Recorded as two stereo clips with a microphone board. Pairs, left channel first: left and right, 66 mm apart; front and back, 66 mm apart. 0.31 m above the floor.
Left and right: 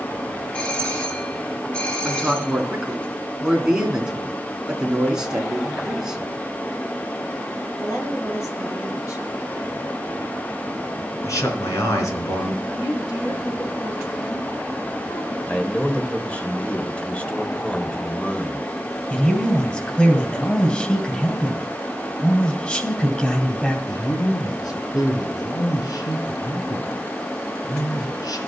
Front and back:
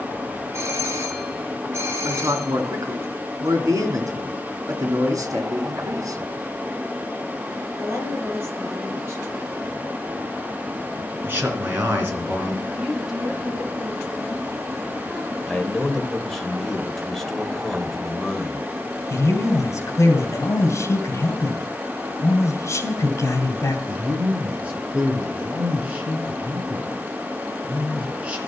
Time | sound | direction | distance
0.5 | a doorbell | 155° left | 3 m
2.0 | a man speaking | 170° right | 2.5 m
7.8 | a woman speaking | 130° left | 5 m
11.2 | a man speaking | 125° left | 3.5 m
12.8 | a woman speaking | 95° left | 3.5 m
15.5 | a man speaking | 70° left | 1.1 m
19.1 | a man speaking | 20° left | 2.5 m
23.9 | a man speaking | 110° left | 6 m